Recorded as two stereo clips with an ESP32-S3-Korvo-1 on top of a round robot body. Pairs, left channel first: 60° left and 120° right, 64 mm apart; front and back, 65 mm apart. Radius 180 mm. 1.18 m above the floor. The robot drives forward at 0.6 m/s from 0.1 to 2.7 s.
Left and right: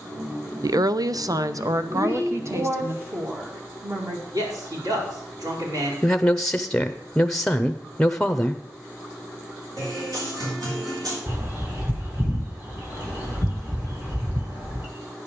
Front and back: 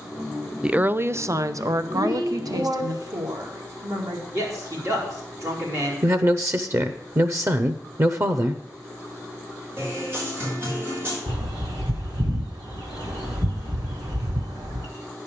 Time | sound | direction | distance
0.6 | a woman speaking | 105° right | 0.5 m
1.9 | a woman speaking | 165° right | 1.9 m
4.3 | a man speaking | 140° right | 5 m
6.0 | a man speaking | 145° left | 0.7 m
9.8 | a guitar | 125° right | 5.5 m
11.3 | a bird | 170° right | 1.3 m